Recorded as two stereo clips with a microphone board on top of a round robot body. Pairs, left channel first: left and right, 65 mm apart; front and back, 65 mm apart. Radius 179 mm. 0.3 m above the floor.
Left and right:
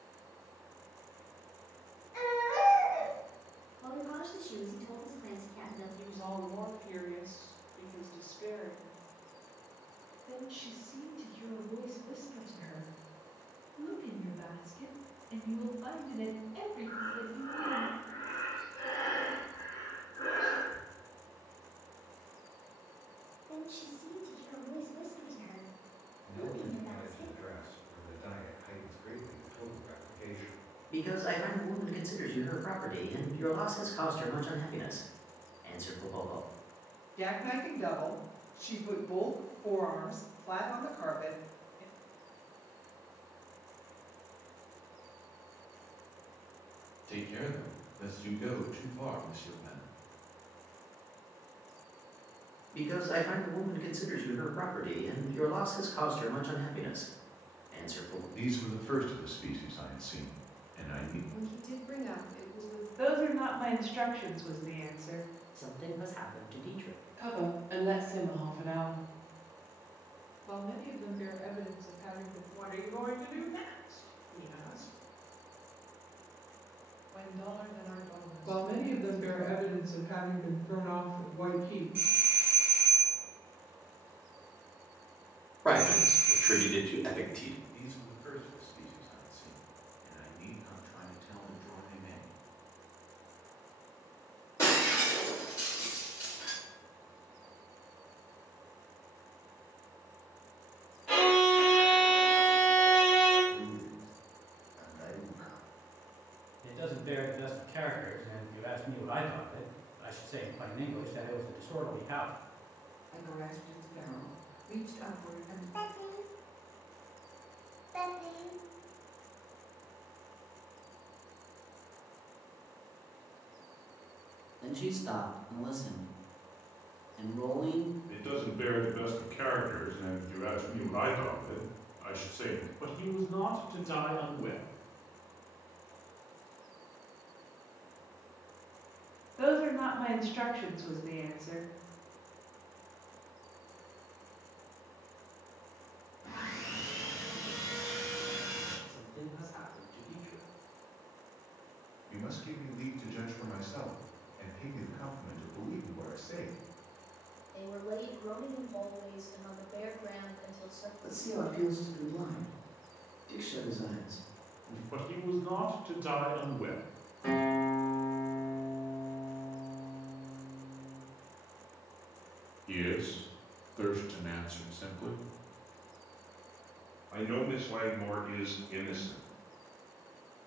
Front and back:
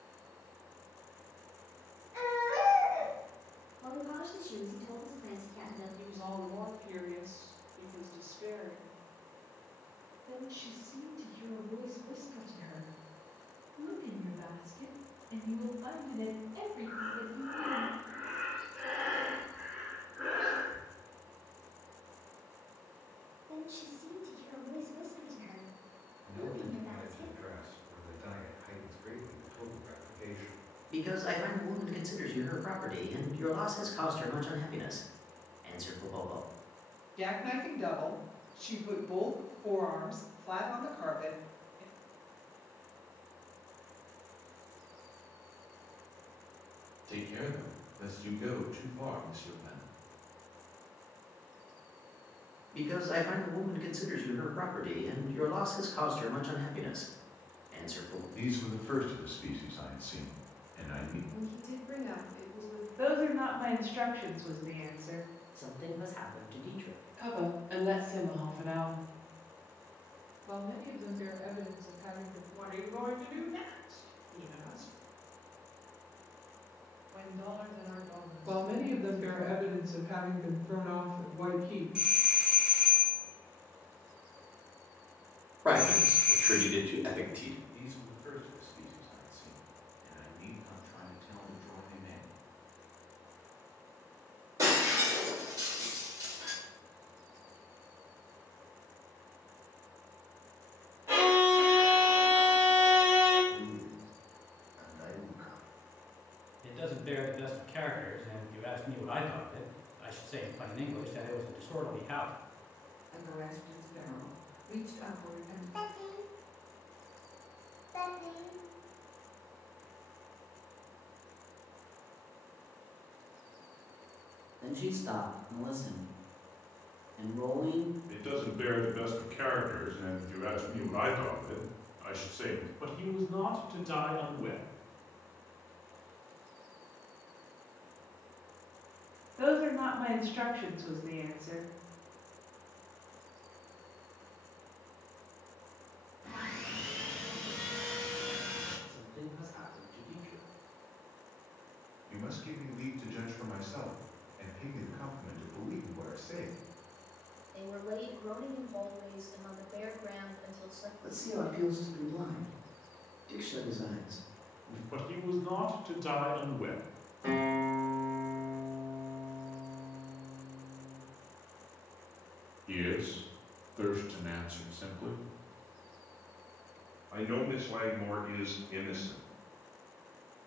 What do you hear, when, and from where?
2.1 s a baby crying: 125° left, 1.9 m
3.8 s a woman speaking: 30° left, 1.6 m
6.0 s a woman speaking: 145° left, 1.1 m
10.3 s a woman speaking: straight behind, 1.5 m
16.9 s breathing: 95° left, 0.7 m
23.5 s a woman speaking: 135° left, 1.5 m
26.2 s a man speaking: 110° left, 1.9 m
30.9 s a man speaking: 95° left, 1.2 m
37.2 s a woman speaking: 75° left, 1.1 m
47.1 s a man speaking: 145° left, 1.7 m
52.7 s a man speaking: 70° left, 1.5 m
58.4 s a man speaking: 30° left, 1.1 m
61.3 s a woman speaking: 15° left, 1.0 m
63.0 s a woman speaking: 160° right, 1.1 m
65.5 s a woman speaking: 25° left, 0.9 m
67.2 s a woman speaking: 130° right, 1.3 m
70.5 s a woman speaking: 170° left, 1.8 m
72.5 s a woman speaking: 95° left, 1.4 m
77.1 s a woman speaking: straight behind, 1.3 m
78.5 s a woman speaking: 120° left, 1.8 m
82.0 s a doorbell: 110° right, 1.6 m
85.7 s a man speaking: 145° left, 1.2 m
87.7 s a man speaking: 40° left, 1.3 m
94.6 s breaking glass: 140° left, 1.6 m
101.1 s a violin: 170° left, 1.9 m
103.5 s a man speaking: 175° right, 1.7 m
106.6 s a man speaking: 80° right, 1.2 m
113.1 s a woman speaking: 40° left, 1.6 m
115.7 s a child speaking: 80° left, 0.5 m
117.9 s a child speaking: 15° right, 0.8 m
124.6 s a man speaking: 170° right, 1.0 m
128.1 s a man speaking: 105° left, 1.3 m
132.8 s a man speaking: 75° left, 1.3 m
139.4 s a woman speaking: straight behind, 0.9 m
146.2 s sawing: 75° left, 1.0 m
148.9 s a woman speaking: 125° left, 1.5 m
152.1 s a man speaking: 110° left, 1.8 m
157.5 s a woman speaking: 125° left, 1.7 m
161.0 s a man speaking: 110° left, 1.7 m
164.9 s a man speaking: 80° right, 0.9 m
167.2 s a guitar: 140° left, 1.9 m
172.7 s a man speaking: 150° left, 0.8 m
177.1 s a man speaking: 160° right, 1.1 m